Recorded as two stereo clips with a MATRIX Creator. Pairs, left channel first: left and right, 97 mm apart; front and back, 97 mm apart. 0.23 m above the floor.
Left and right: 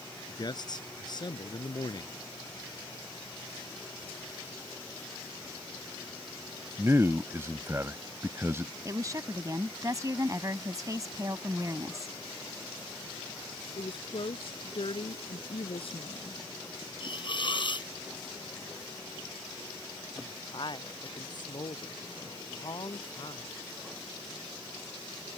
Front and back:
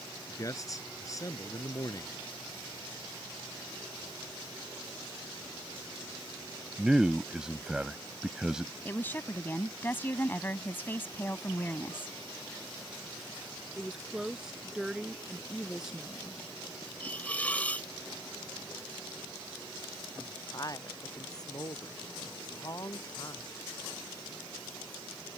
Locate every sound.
0.3 s a man speaking: 50° left
6.8 s a man speaking: 105° right
8.8 s a woman speaking: 60° right
13.7 s a woman speaking: 95° left
17.0 s a hiss: 75° left
20.1 s a woman speaking: 50° left